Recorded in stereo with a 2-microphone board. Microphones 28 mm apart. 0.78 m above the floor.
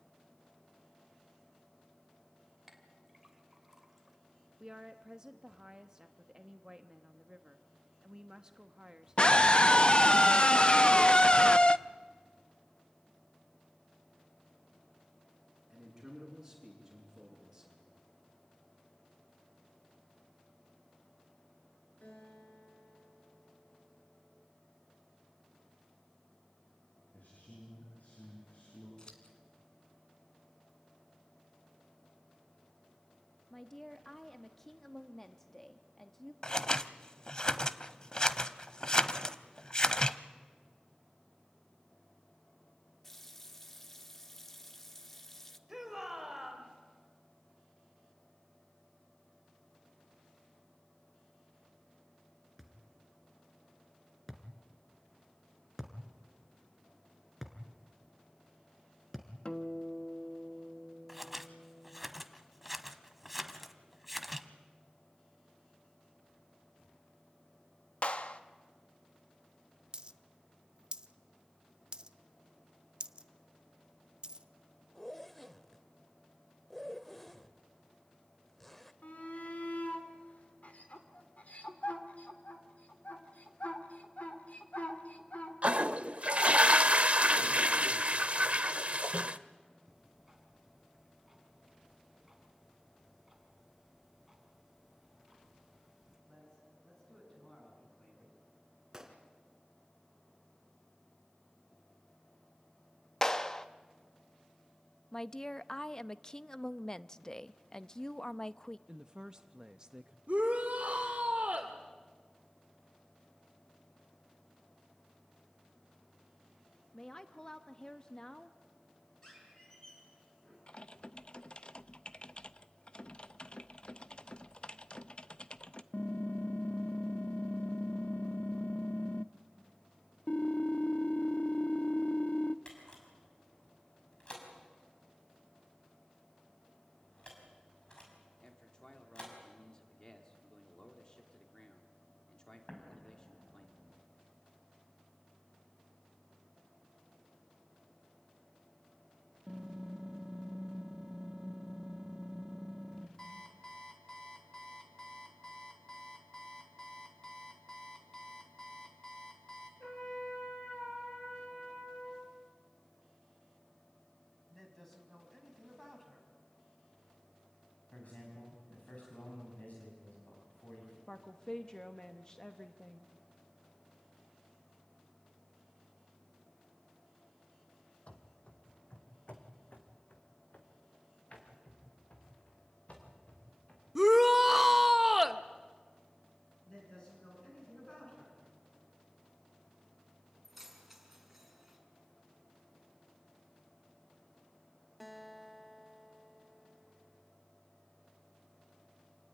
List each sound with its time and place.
2.7 s a clink: 5° right (ahead or behind), 2.5 m
4.6 s a woman speaking: 25° right (ahead or behind), 0.9 m
9.2 s a scream: 40° left (ahead or behind), 0.6 m
15.7 s a man speaking: 15° right (ahead or behind), 8.5 m
22.0 s a guitar: 65° left (ahead or behind), 7.5 m
27.1 s a man speaking: 90° left, 8.5 m
29.0 s scissors: 30° left (ahead or behind), 2 m
33.5 s a woman speaking: 15° left (ahead or behind), 0.9 m
36.4 s scissors: 30° left (ahead or behind), 0.8 m
43.0 s a running tap: 15° left (ahead or behind), 1.1 m
45.7 s a shout: 10° right (ahead or behind), 4 m
52.6 s a thud: centre (ahead or behind), 2.5 m
59.5 s a guitar: 45° left (ahead or behind), 1.3 m
61.1 s scissors: 5° right (ahead or behind), 1.1 m
68.0 s a clap: 55° left (ahead or behind), 1.0 m
69.9 s a dropped coin: 35° right (ahead or behind), 0.6 m
75.0 s a zipper: 10° left (ahead or behind), 0.7 m
79.0 s a shout: 65° left (ahead or behind), 3 m
85.6 s a toilet flushing: 55° right (ahead or behind), 0.7 m
89.9 s ticking: centre (ahead or behind), 5.5 m
96.3 s a man speaking: 20° left (ahead or behind), 8.5 m
98.9 s a gunshot: 15° right (ahead or behind), 3 m
103.2 s a clap: 20° left (ahead or behind), 0.8 m
105.1 s a woman speaking: 25° left (ahead or behind), 0.5 m
108.9 s a woman speaking: 30° right (ahead or behind), 0.6 m
110.3 s a shout: 60° right (ahead or behind), 2 m
116.9 s a woman speaking: 25° left (ahead or behind), 0.7 m
119.2 s a squeak: 25° left (ahead or behind), 7.5 m
120.7 s typing on a keyboard: 40° left (ahead or behind), 0.5 m
125.9 s typing on a keyboard: 70° left (ahead or behind), 0.6 m
132.7 s a camera shutter: 35° left (ahead or behind), 6 m
138.4 s a man speaking: 30° left (ahead or behind), 1.9 m
142.7 s an explosion: 40° left (ahead or behind), 4 m
149.5 s typing on a keyboard: 15° right (ahead or behind), 1.2 m
153.2 s an alarm clock: 25° left (ahead or behind), 3.5 m
159.8 s a trumpet: 55° left (ahead or behind), 6.5 m
164.5 s a man speaking: 10° left (ahead or behind), 5 m
167.9 s a man speaking: 65° left (ahead or behind), 4.5 m
171.1 s a woman speaking: 25° left (ahead or behind), 1.1 m
178.1 s running footsteps: 50° left (ahead or behind), 1.6 m
183.9 s a shout: 10° right (ahead or behind), 0.8 m
186.7 s a man speaking: 30° left (ahead or behind), 10 m
190.4 s keys jangling: centre (ahead or behind), 5 m
195.0 s a guitar: centre (ahead or behind), 1.0 m